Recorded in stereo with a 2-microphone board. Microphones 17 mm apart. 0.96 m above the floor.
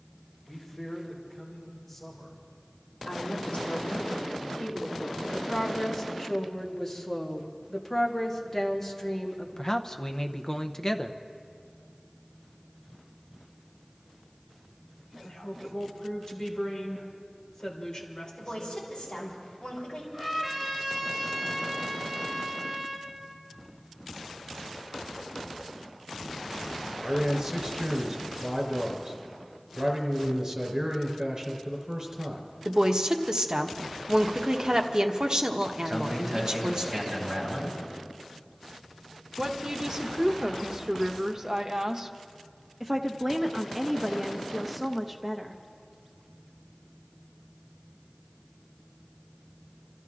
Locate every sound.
0.5 s a man speaking: 10° left (ahead or behind), 3 m
3.1 s a woman speaking: 50° left (ahead or behind), 3 m
5.2 s a woman speaking: 15° left (ahead or behind), 1.8 m
9.6 s a man speaking: 30° left (ahead or behind), 0.7 m
15.2 s a woman speaking: 30° left (ahead or behind), 3.5 m
18.4 s a woman speaking: 50° left (ahead or behind), 5 m
20.1 s a trumpet: 5° right (ahead or behind), 3.5 m
27.0 s a man speaking: 40° right (ahead or behind), 4 m
32.6 s a woman speaking: 45° right (ahead or behind), 1.1 m
35.9 s a man speaking: 15° right (ahead or behind), 5 m
39.4 s a woman speaking: 35° right (ahead or behind), 0.9 m
42.8 s a woman speaking: 10° right (ahead or behind), 0.7 m